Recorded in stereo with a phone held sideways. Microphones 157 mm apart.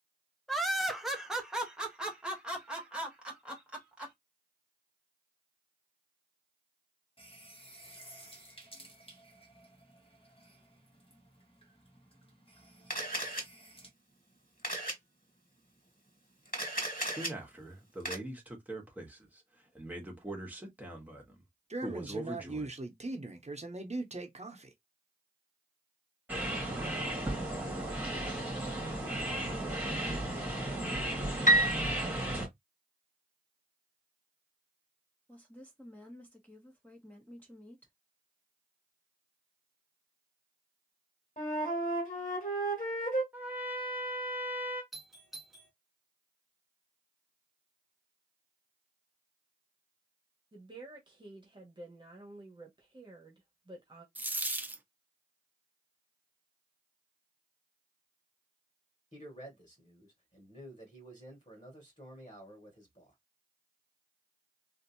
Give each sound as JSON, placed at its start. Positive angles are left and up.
{"t": 0.5, "sound": "laughter", "side_deg": 0, "distance_m": 0.6}
{"t": 7.2, "sound": "a running tap", "side_deg": 35, "distance_m": 1.0}
{"t": 12.9, "sound": "a camera shutter", "side_deg": 65, "distance_m": 1.4}
{"t": 17.2, "sound": "a man speaking", "side_deg": -10, "distance_m": 1.3}
{"t": 21.7, "sound": "a man speaking", "side_deg": -45, "distance_m": 0.7}
{"t": 26.3, "sound": "a bird", "side_deg": -10, "distance_m": 1.8}
{"t": 31.5, "sound": "a piano", "side_deg": 55, "distance_m": 0.7}
{"t": 35.3, "sound": "a woman speaking", "side_deg": 10, "distance_m": 1.5}
{"t": 41.4, "sound": "a flute", "side_deg": 55, "distance_m": 1.4}
{"t": 43.3, "sound": "a trumpet", "side_deg": -10, "distance_m": 1.2}
{"t": 44.9, "sound": "a doorbell", "side_deg": 0, "distance_m": 1.2}
{"t": 50.5, "sound": "a woman speaking", "side_deg": -30, "distance_m": 1.2}
{"t": 54.1, "sound": "a dropped coin", "side_deg": -10, "distance_m": 0.5}
{"t": 59.1, "sound": "a man speaking", "side_deg": 50, "distance_m": 1.2}